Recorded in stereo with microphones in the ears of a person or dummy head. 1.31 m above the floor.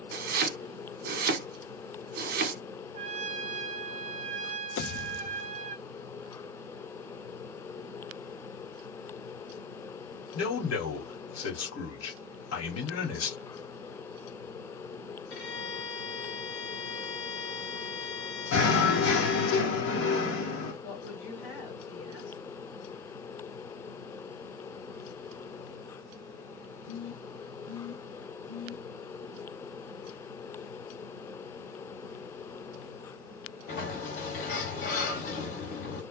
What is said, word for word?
No, no, said Scrooge. I am in earnest. What would you have? He asked.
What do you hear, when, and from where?
0.1 s chopping: 50° right (ahead or behind), 0.8 m
2.9 s a trumpet: 40° right (ahead or behind), 0.8 m
4.8 s a pop: 75° left (ahead or behind), 0.7 m
10.3 s a man speaking: 75° left (ahead or behind), 1.4 m
15.3 s a violin: 60° left (ahead or behind), 2.5 m
18.5 s knocking: 70° left (ahead or behind), 1.2 m
20.8 s a woman speaking: 75° left (ahead or behind), 1.6 m
26.9 s a phone buzzing: 60° left (ahead or behind), 2 m
33.7 s a sliding door: 50° left (ahead or behind), 1.9 m